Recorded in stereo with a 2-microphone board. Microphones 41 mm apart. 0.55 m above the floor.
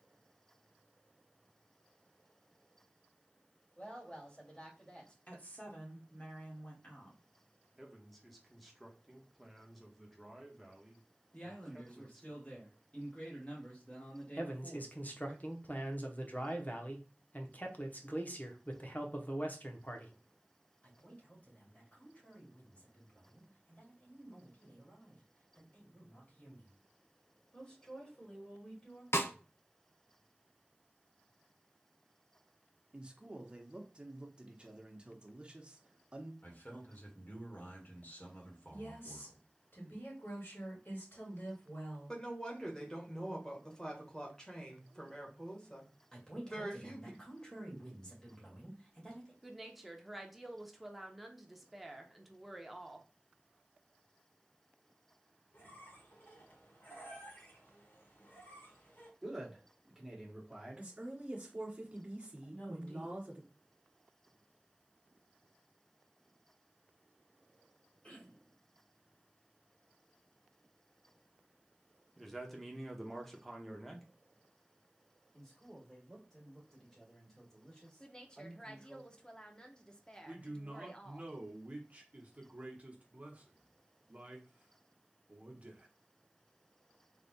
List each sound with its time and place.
3.8 s a woman speaking: 25° left (ahead or behind), 2.5 m
5.3 s a woman speaking: 40° left (ahead or behind), 1.5 m
7.8 s a man speaking: 5° left (ahead or behind), 1.0 m
11.3 s a man speaking: 30° left (ahead or behind), 1.8 m
14.4 s a man speaking: 45° left (ahead or behind), 0.9 m
20.8 s a man speaking: 35° left (ahead or behind), 3 m
27.5 s a woman speaking: 20° left (ahead or behind), 2.5 m
29.1 s a snare drum: 80° left, 0.6 m
32.9 s a man speaking: 25° right (ahead or behind), 0.9 m
36.4 s a man speaking: 50° left (ahead or behind), 1.6 m
38.7 s a woman speaking: 70° left (ahead or behind), 2 m
42.1 s a woman speaking: 20° left (ahead or behind), 1.5 m
46.1 s a man speaking: 15° left (ahead or behind), 2 m
49.4 s a woman speaking: centre (ahead or behind), 0.8 m
55.5 s a squeak: 60° left (ahead or behind), 1.4 m
59.2 s a man speaking: 10° right (ahead or behind), 1.9 m
60.8 s a woman speaking: 35° right (ahead or behind), 2 m
62.4 s a woman speaking: 30° left (ahead or behind), 3 m
68.0 s throat clearing: 30° left (ahead or behind), 2.5 m
72.2 s a man speaking: 5° left (ahead or behind), 1.0 m
75.3 s a man speaking: 10° left (ahead or behind), 2.5 m
78.0 s a woman speaking: 20° left (ahead or behind), 0.7 m
80.2 s a man speaking: 35° right (ahead or behind), 1.1 m